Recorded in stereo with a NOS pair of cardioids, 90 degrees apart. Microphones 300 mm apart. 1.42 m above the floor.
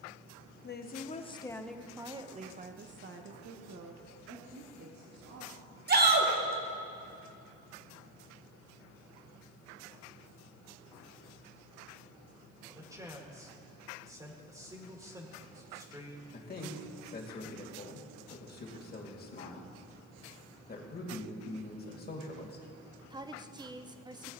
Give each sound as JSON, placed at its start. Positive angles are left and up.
{"t": 0.6, "sound": "a woman speaking", "azimuth_deg": 35, "distance_m": 1.2}
{"t": 5.9, "sound": "a shout", "azimuth_deg": -35, "distance_m": 2.0}
{"t": 12.6, "sound": "a man speaking", "azimuth_deg": -10, "distance_m": 1.8}
{"t": 16.3, "sound": "a man speaking", "azimuth_deg": 30, "distance_m": 2.5}
{"t": 23.1, "sound": "a woman speaking", "azimuth_deg": -15, "distance_m": 0.9}